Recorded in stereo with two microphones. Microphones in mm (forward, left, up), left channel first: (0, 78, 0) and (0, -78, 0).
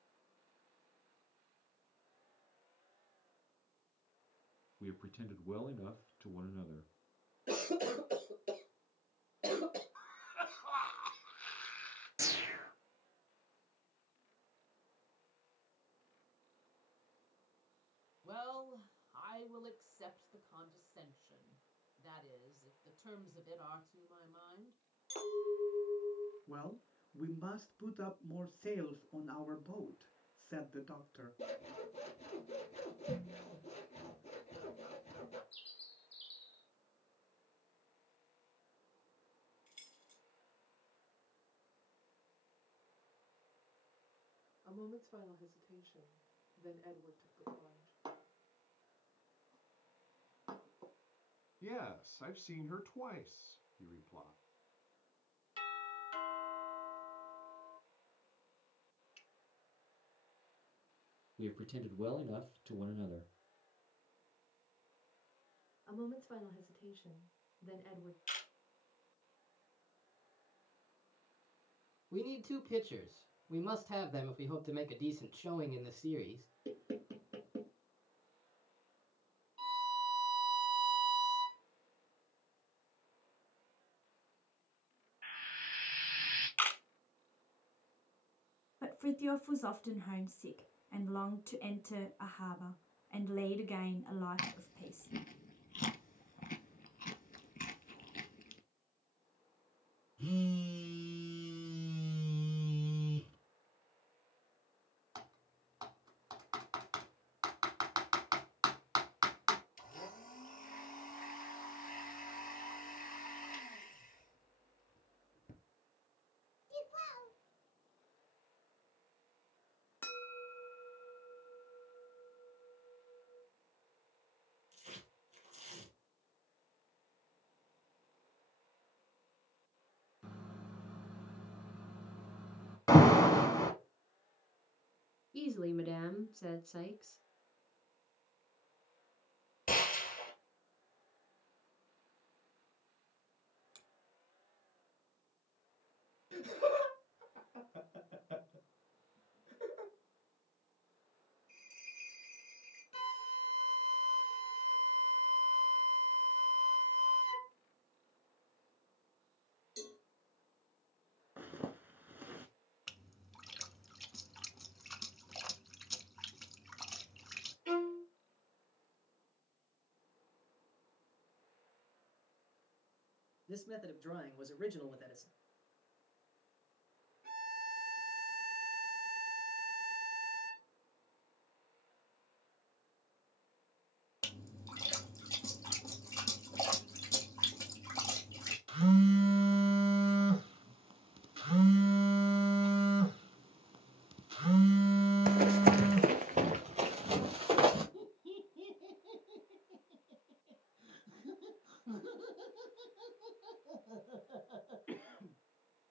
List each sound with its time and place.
4.8 s a man speaking: 10° left (ahead or behind), 1.3 m
7.5 s a cough: 65° right (ahead or behind), 2 m
9.9 s a cough: 10° left (ahead or behind), 1.3 m
12.2 s a whoosh: 20° right (ahead or behind), 1.4 m
18.2 s a woman speaking: 25° right (ahead or behind), 1.3 m
25.1 s a clink: 45° left (ahead or behind), 1.8 m
26.5 s a man speaking: 10° left (ahead or behind), 1.7 m
31.4 s scissors: 45° left (ahead or behind), 1.6 m
35.5 s a bird: 40° left (ahead or behind), 1.1 m
39.7 s keys jangling: 55° left (ahead or behind), 1.6 m
44.6 s a woman speaking: 20° right (ahead or behind), 2.5 m
47.5 s dishes clattering: 25° right (ahead or behind), 0.9 m
51.6 s a man speaking: 15° left (ahead or behind), 1.1 m
55.6 s a doorbell: 35° right (ahead or behind), 2 m
59.2 s a finger snap: 40° left (ahead or behind), 1.2 m
61.4 s a man speaking: 40° right (ahead or behind), 1.5 m
65.9 s a woman speaking: 10° left (ahead or behind), 2.5 m
68.3 s a camera shutter: 60° left (ahead or behind), 1.3 m
72.1 s a man speaking: 20° right (ahead or behind), 1.6 m
76.7 s knocking: 20° right (ahead or behind), 1.4 m
79.6 s a violin: 35° right (ahead or behind), 1.5 m
85.2 s frying: 60° right (ahead or behind), 2.5 m
86.6 s a camera shutter: 10° left (ahead or behind), 0.6 m
88.8 s a woman speaking: 15° left (ahead or behind), 1.4 m
94.4 s chewing: 60° left (ahead or behind), 0.5 m
100.2 s a phone buzzing: 10° left (ahead or behind), 1.9 m
105.2 s typing on a keyboard: 25° right (ahead or behind), 1.0 m
109.8 s a blender: 65° left (ahead or behind), 1.3 m
116.7 s a child speaking: 45° left (ahead or behind), 0.9 m
120.0 s a bell: 15° left (ahead or behind), 1.0 m
124.7 s tearing paper: 50° right (ahead or behind), 1.4 m
130.2 s a microwave: 5° right (ahead or behind), 1.3 m
132.9 s an alarm: 25° left (ahead or behind), 0.9 m
135.3 s a woman speaking: 5° left (ahead or behind), 1.6 m
139.7 s a gunshot: 65° left (ahead or behind), 1.5 m
143.8 s a finger snap: 30° right (ahead or behind), 1.3 m
146.3 s laughter: 50° right (ahead or behind), 2.5 m
151.5 s a bell: 55° right (ahead or behind), 3 m
152.9 s a flute: 40° left (ahead or behind), 1.0 m
159.8 s a cowbell: 5° right (ahead or behind), 3 m
161.4 s a zipper: 10° right (ahead or behind), 0.7 m
162.9 s a splash: centre (ahead or behind), 0.5 m
167.7 s a violin: 55° right (ahead or behind), 3 m
173.5 s a man speaking: 5° left (ahead or behind), 1.9 m
177.2 s a violin: 80° right, 1.9 m
184.2 s a splash: 20° left (ahead or behind), 1.2 m
188.7 s a phone buzzing: 35° right (ahead or behind), 0.5 m
195.3 s running footsteps: 60° right (ahead or behind), 0.5 m; by 197.8 s 35° right (ahead or behind), 1.9 m
197.9 s laughter: 35° right (ahead or behind), 1.3 m
204.9 s a cough: 10° left (ahead or behind), 1.2 m